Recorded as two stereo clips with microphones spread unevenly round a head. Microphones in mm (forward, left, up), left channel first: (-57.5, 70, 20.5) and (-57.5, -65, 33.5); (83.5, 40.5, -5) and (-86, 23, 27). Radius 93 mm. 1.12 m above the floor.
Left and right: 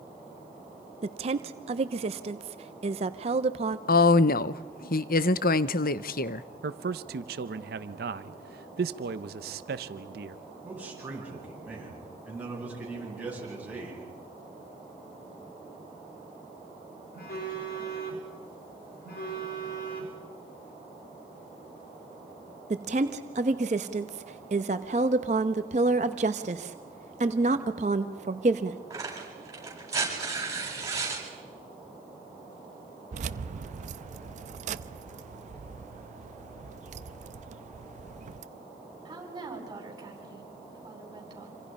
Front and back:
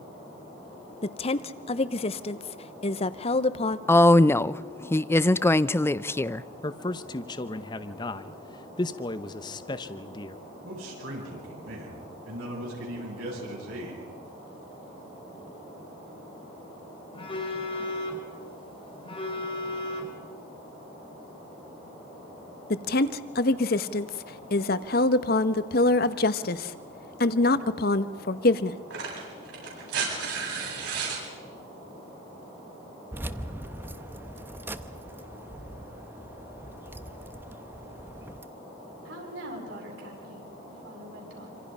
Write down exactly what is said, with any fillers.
The tent of existence is upheld upon... Oh no, he isn't going to live here. Her first two children having died, this boy was especially dear. Most strange-looking man, and none of us can even guess at his age. The tent of existence is upheld upon the pillar of justice, and not upon forgiveness.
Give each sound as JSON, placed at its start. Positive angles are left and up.
{"t": 1.0, "sound": "a woman speaking", "azimuth_deg": -40, "distance_m": 0.9}
{"t": 3.9, "sound": "a woman speaking", "azimuth_deg": 80, "distance_m": 0.7}
{"t": 6.6, "sound": "a man speaking", "azimuth_deg": -60, "distance_m": 0.8}
{"t": 10.6, "sound": "a man speaking", "azimuth_deg": -170, "distance_m": 10.0}
{"t": 17.1, "sound": "a phone buzzing", "azimuth_deg": 65, "distance_m": 5.0}
{"t": 22.7, "sound": "a woman speaking", "azimuth_deg": -35, "distance_m": 1.0}
{"t": 28.9, "sound": "tearing paper", "azimuth_deg": -155, "distance_m": 9.0}
{"t": 33.1, "sound": "keys jangling", "azimuth_deg": -105, "distance_m": 0.5}
{"t": 39.0, "sound": "a woman speaking", "azimuth_deg": -150, "distance_m": 8.5}